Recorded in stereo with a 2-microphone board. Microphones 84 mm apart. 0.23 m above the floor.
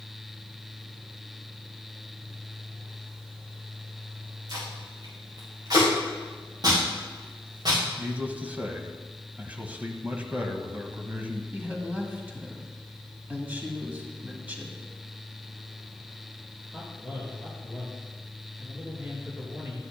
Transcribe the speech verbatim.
Needless to say, I shall sleep much better with our provision. He had left her, and she was wretched. Hot love, hot love. And the little man took a warning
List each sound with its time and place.
4.5 s tape being pulled: 50° right (ahead or behind), 4.5 m
8.0 s a man speaking: 15° right (ahead or behind), 1.1 m
11.5 s a woman speaking: 20° right (ahead or behind), 1.8 m
16.7 s a man speaking: 10° right (ahead or behind), 3.5 m